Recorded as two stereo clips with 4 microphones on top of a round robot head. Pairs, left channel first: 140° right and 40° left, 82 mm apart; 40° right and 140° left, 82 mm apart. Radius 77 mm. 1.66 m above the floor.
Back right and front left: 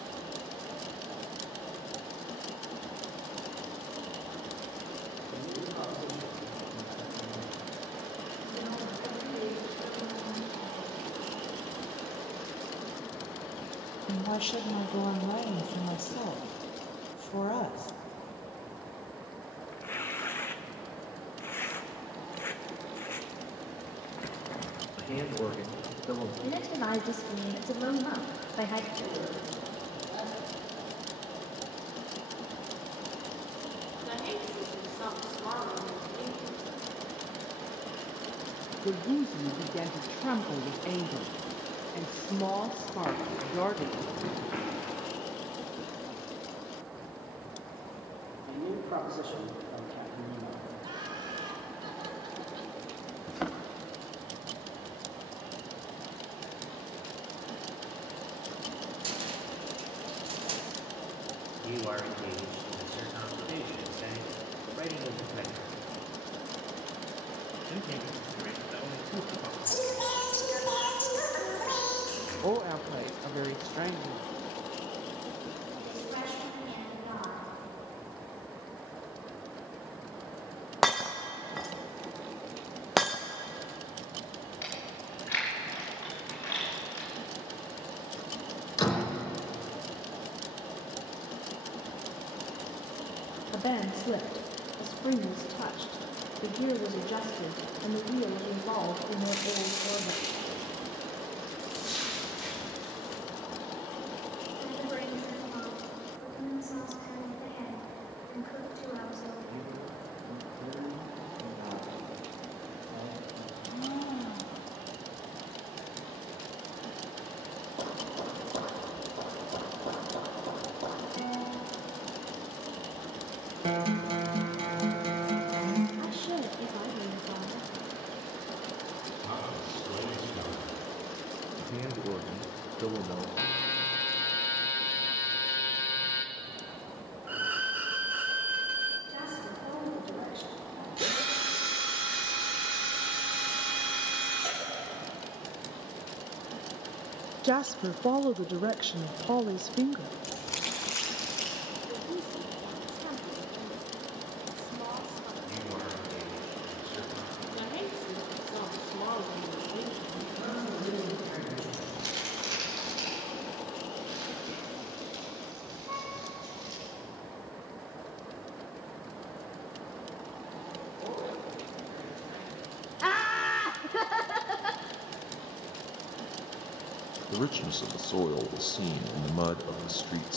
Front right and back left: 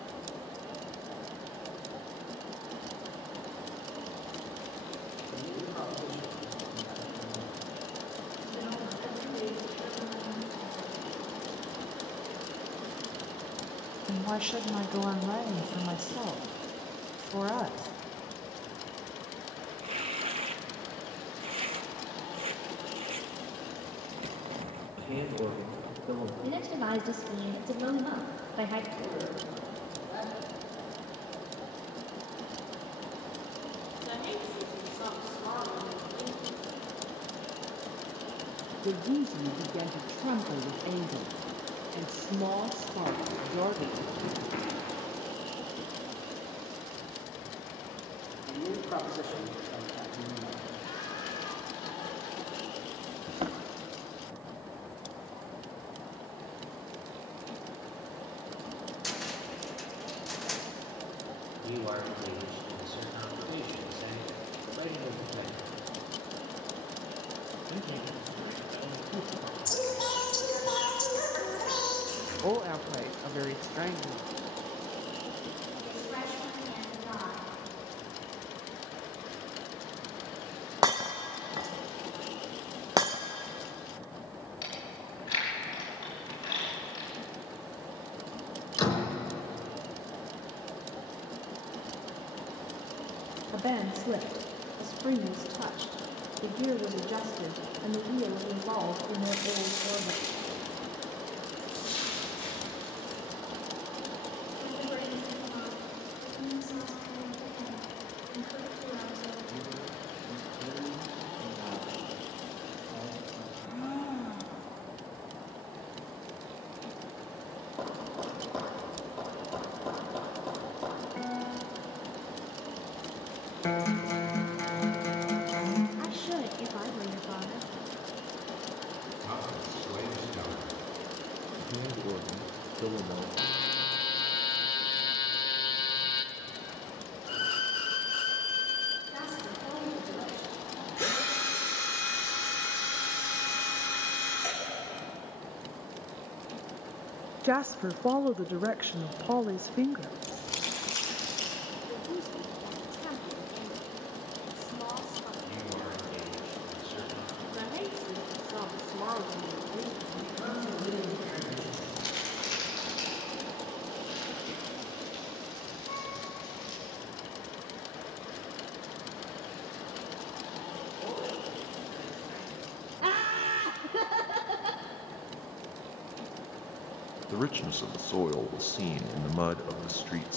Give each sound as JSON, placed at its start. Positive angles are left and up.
{"t": 5.3, "sound": "a man speaking", "azimuth_deg": 25, "distance_m": 6.0}
{"t": 8.4, "sound": "a woman speaking", "azimuth_deg": 0, "distance_m": 7.5}
{"t": 14.1, "sound": "a woman speaking", "azimuth_deg": -140, "distance_m": 1.4}
{"t": 19.7, "sound": "tearing paper", "azimuth_deg": 155, "distance_m": 0.5}
{"t": 25.0, "sound": "a man speaking", "azimuth_deg": 145, "distance_m": 3.0}
{"t": 26.4, "sound": "a woman speaking", "azimuth_deg": 165, "distance_m": 2.5}
{"t": 28.9, "sound": "a man speaking", "azimuth_deg": 15, "distance_m": 7.0}
{"t": 34.0, "sound": "a woman speaking", "azimuth_deg": -55, "distance_m": 5.0}
{"t": 38.8, "sound": "a woman speaking", "azimuth_deg": 145, "distance_m": 0.7}
{"t": 43.0, "sound": "running footsteps", "azimuth_deg": -35, "distance_m": 8.0}
{"t": 48.5, "sound": "a man speaking", "azimuth_deg": 10, "distance_m": 4.0}
{"t": 50.8, "sound": "laughter", "azimuth_deg": 5, "distance_m": 3.0}
{"t": 53.3, "sound": "a thud", "azimuth_deg": 130, "distance_m": 1.3}
{"t": 59.0, "sound": "a cupboard door", "azimuth_deg": 50, "distance_m": 1.7}
{"t": 61.6, "sound": "a man speaking", "azimuth_deg": 105, "distance_m": 3.5}
{"t": 67.7, "sound": "a man speaking", "azimuth_deg": 120, "distance_m": 1.7}
{"t": 69.7, "sound": "singing", "azimuth_deg": -70, "distance_m": 3.0}
{"t": 72.4, "sound": "a woman speaking", "azimuth_deg": 85, "distance_m": 0.6}
{"t": 75.8, "sound": "a woman speaking", "azimuth_deg": 25, "distance_m": 8.5}
{"t": 80.8, "sound": "breaking glass", "azimuth_deg": 130, "distance_m": 0.8}
{"t": 84.6, "sound": "chewing", "azimuth_deg": -75, "distance_m": 7.0}
{"t": 88.8, "sound": "a door slam", "azimuth_deg": -90, "distance_m": 5.5}
{"t": 93.5, "sound": "a woman speaking", "azimuth_deg": 180, "distance_m": 1.3}
{"t": 99.2, "sound": "a crack", "azimuth_deg": -85, "distance_m": 4.0}
{"t": 101.6, "sound": "a splash", "azimuth_deg": -50, "distance_m": 6.0}
{"t": 104.5, "sound": "a woman speaking", "azimuth_deg": -80, "distance_m": 7.0}
{"t": 109.4, "sound": "a man speaking", "azimuth_deg": 45, "distance_m": 2.5}
{"t": 113.5, "sound": "a blender", "azimuth_deg": -105, "distance_m": 2.0}
{"t": 117.8, "sound": "tapping", "azimuth_deg": 45, "distance_m": 10.0}
{"t": 121.2, "sound": "a guitar", "azimuth_deg": 55, "distance_m": 2.5}
{"t": 123.6, "sound": "a guitar", "azimuth_deg": 20, "distance_m": 2.5}
{"t": 126.0, "sound": "a woman speaking", "azimuth_deg": 55, "distance_m": 1.1}
{"t": 129.2, "sound": "a man speaking", "azimuth_deg": 80, "distance_m": 5.0}
{"t": 131.6, "sound": "a man speaking", "azimuth_deg": 100, "distance_m": 1.2}
{"t": 133.4, "sound": "a buzzer", "azimuth_deg": -80, "distance_m": 1.0}
{"t": 137.3, "sound": "a violin", "azimuth_deg": -30, "distance_m": 1.3}
{"t": 139.1, "sound": "a woman speaking", "azimuth_deg": 20, "distance_m": 5.5}
{"t": 141.0, "sound": "a drill", "azimuth_deg": 25, "distance_m": 4.0}
{"t": 147.4, "sound": "a woman speaking", "azimuth_deg": 75, "distance_m": 0.5}
{"t": 150.2, "sound": "crumpling", "azimuth_deg": -85, "distance_m": 7.0}
{"t": 151.9, "sound": "a woman speaking", "azimuth_deg": 10, "distance_m": 1.1}
{"t": 155.4, "sound": "a man speaking", "azimuth_deg": -30, "distance_m": 6.0}
{"t": 157.5, "sound": "a woman speaking", "azimuth_deg": -155, "distance_m": 1.5}
{"t": 160.1, "sound": "a man speaking", "azimuth_deg": 20, "distance_m": 9.0}
{"t": 161.7, "sound": "crumpling", "azimuth_deg": 0, "distance_m": 6.0}
{"t": 165.9, "sound": "a violin", "azimuth_deg": -25, "distance_m": 6.5}
{"t": 171.0, "sound": "a woman speaking", "azimuth_deg": 5, "distance_m": 6.5}
{"t": 173.0, "sound": "laughter", "azimuth_deg": 140, "distance_m": 0.5}
{"t": 177.3, "sound": "a man speaking", "azimuth_deg": -110, "distance_m": 0.9}